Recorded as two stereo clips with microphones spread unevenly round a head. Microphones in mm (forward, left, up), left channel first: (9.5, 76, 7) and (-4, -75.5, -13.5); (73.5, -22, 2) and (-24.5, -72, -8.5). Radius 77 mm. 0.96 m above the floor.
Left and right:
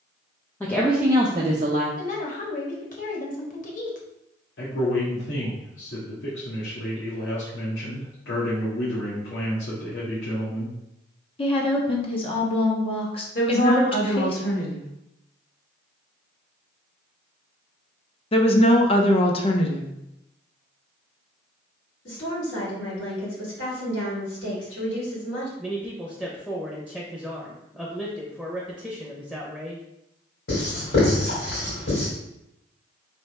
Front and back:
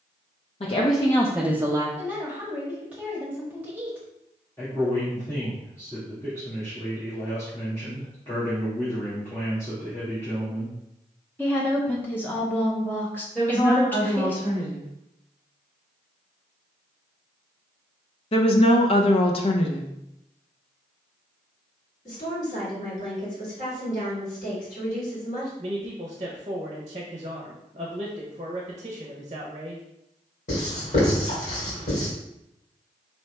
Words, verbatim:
like everything else that is allowed. No matter hungry, we could carry them something to eat. "A growing thing," said the vixenish lady last mentioned, darting a withering glance at the heavy gentleman. He had opened his oblong box There was in order no to other feed her. alternative. There was no other alternative. The storm side of my blankets was fastened down with stakes to reduce as much. Many people stepped forward and checked his arm, uplifted for a repetition of his outrage.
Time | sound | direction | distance
0.6 | a woman speaking | straight ahead | 0.8 m
2.0 | a woman speaking | 125° left | 1.1 m
4.6 | a man speaking | 105° left | 1.1 m
11.4 | a woman speaking | 95° left | 0.8 m
13.3 | a woman speaking | 110° left | 1.4 m
18.3 | a woman speaking | 35° left | 0.6 m
22.1 | a woman speaking | 70° left | 2 m
25.6 | a man speaking | 175° left | 0.7 m
30.5 | writing | 65° left | 2.5 m